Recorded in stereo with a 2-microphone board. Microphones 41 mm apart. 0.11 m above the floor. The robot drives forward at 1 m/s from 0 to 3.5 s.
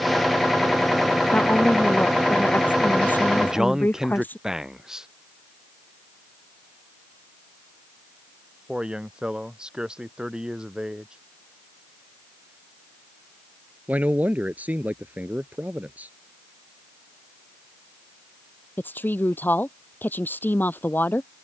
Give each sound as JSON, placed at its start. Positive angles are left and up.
{"t": 1.3, "sound": "a woman speaking", "side_deg": 40}
{"t": 3.4, "sound": "a man speaking", "side_deg": -10}
{"t": 8.7, "sound": "a man speaking", "side_deg": -20}
{"t": 13.9, "sound": "a man speaking", "side_deg": -40}
{"t": 18.8, "sound": "a woman speaking", "side_deg": 55}